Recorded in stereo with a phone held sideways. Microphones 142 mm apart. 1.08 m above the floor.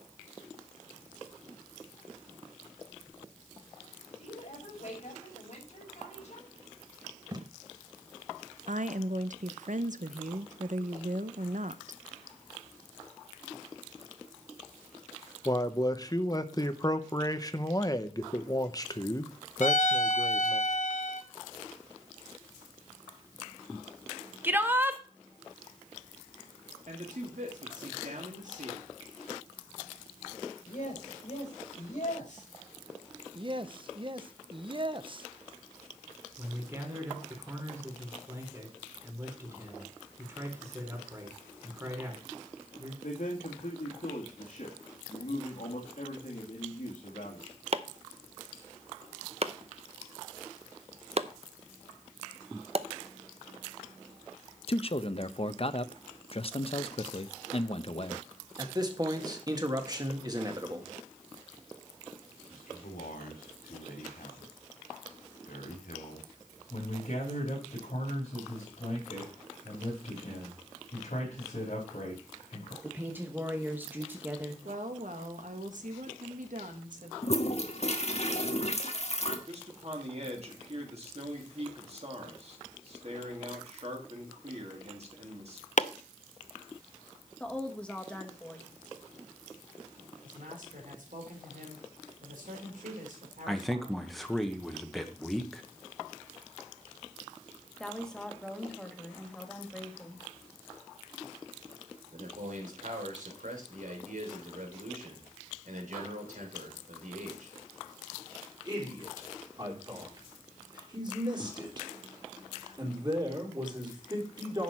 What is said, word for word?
I am going to be friends with you, whether you will or not. Why, bless you, let the appropriation lag if it wants to. That's no great matter. Get off! And the two bits would sink down into the sea. Yes, yes, yes. Yes, yes, yes. When we gathered up the corners of his blanket and lifted him, he tried to sit upright and cried out. They then completely pillaged the ship, removing almost everything of any use about it. Two children, therefore, got up, dressed themselves quickly, and went away. At this point, interruption is inevitable. When we gathered up the corners of his blanket and lifted him, he tried to sit upright and cried. The painted warriors drew together. Well, well, I will see what can be done, said the Just upon the edge appeared the snowy peak of Sars, staring out sharp and clear against endless space. The old was all done for you. His master had spoken to him in a certain treatise. I think my three was a bit weak. Sally saw it rowing toward her and held on bravely. The Napoleon's power suppressed the ideas of the revolution and the general temper of the age. Idiot, I thought. He's missed it. And there was his fifty dollars.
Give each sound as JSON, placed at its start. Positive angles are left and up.
{"t": 4.2, "sound": "a woman speaking", "side_deg": 55, "distance_m": 5.0}
{"t": 7.3, "sound": "tape being pulled", "side_deg": -30, "distance_m": 0.9}
{"t": 8.7, "sound": "a woman speaking", "side_deg": -65, "distance_m": 0.7}
{"t": 15.4, "sound": "a man speaking", "side_deg": 25, "distance_m": 0.8}
{"t": 19.6, "sound": "a violin", "side_deg": 60, "distance_m": 0.9}
{"t": 24.4, "sound": "a shout", "side_deg": -15, "distance_m": 1.2}
{"t": 26.9, "sound": "a man speaking", "side_deg": -65, "distance_m": 1.7}
{"t": 30.6, "sound": "a man speaking", "side_deg": 60, "distance_m": 5.0}
{"t": 33.4, "sound": "a man speaking", "side_deg": -40, "distance_m": 0.8}
{"t": 36.4, "sound": "a man speaking", "side_deg": -20, "distance_m": 3.5}
{"t": 43.0, "sound": "a man speaking", "side_deg": 70, "distance_m": 2.5}
{"t": 47.7, "sound": "chopping", "side_deg": -45, "distance_m": 0.6}
{"t": 54.7, "sound": "a man speaking", "side_deg": 45, "distance_m": 0.6}
{"t": 58.6, "sound": "a man speaking", "side_deg": -30, "distance_m": 1.7}
{"t": 62.5, "sound": "a man speaking", "side_deg": 85, "distance_m": 2.5}
{"t": 66.7, "sound": "a man speaking", "side_deg": 55, "distance_m": 5.0}
{"t": 72.8, "sound": "a woman speaking", "side_deg": -15, "distance_m": 1.0}
{"t": 74.7, "sound": "a woman speaking", "side_deg": -65, "distance_m": 1.7}
{"t": 77.2, "sound": "a toilet flushing", "side_deg": 50, "distance_m": 1.4}
{"t": 79.5, "sound": "a man speaking", "side_deg": -50, "distance_m": 2.5}
{"t": 85.8, "sound": "chopping", "side_deg": 60, "distance_m": 0.7}
{"t": 87.4, "sound": "a woman speaking", "side_deg": 10, "distance_m": 1.4}
{"t": 90.2, "sound": "a man speaking", "side_deg": -75, "distance_m": 4.0}
{"t": 93.5, "sound": "a man speaking", "side_deg": 0, "distance_m": 1.1}
{"t": 97.8, "sound": "a woman speaking", "side_deg": 5, "distance_m": 2.0}
{"t": 102.1, "sound": "a man speaking", "side_deg": -65, "distance_m": 3.5}
{"t": 108.7, "sound": "a man speaking", "side_deg": -35, "distance_m": 3.5}